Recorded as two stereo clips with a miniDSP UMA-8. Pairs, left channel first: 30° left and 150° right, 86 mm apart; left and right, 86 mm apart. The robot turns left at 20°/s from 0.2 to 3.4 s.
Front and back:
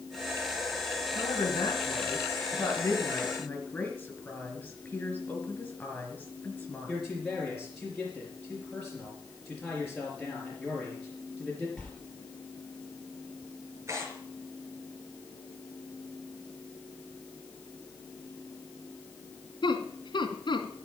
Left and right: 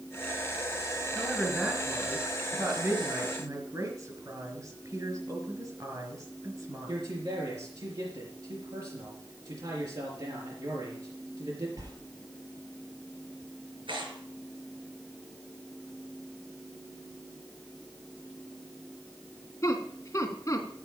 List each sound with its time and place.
1.1 s a woman speaking: 5° left, 3.5 m; by 7.0 s 40° right, 3.5 m
6.9 s a man speaking: 60° right, 4 m
11.8 s a sliding door: 50° right, 4 m
13.9 s tearing paper: 95° right, 4 m
19.6 s laughter: 40° left, 2.5 m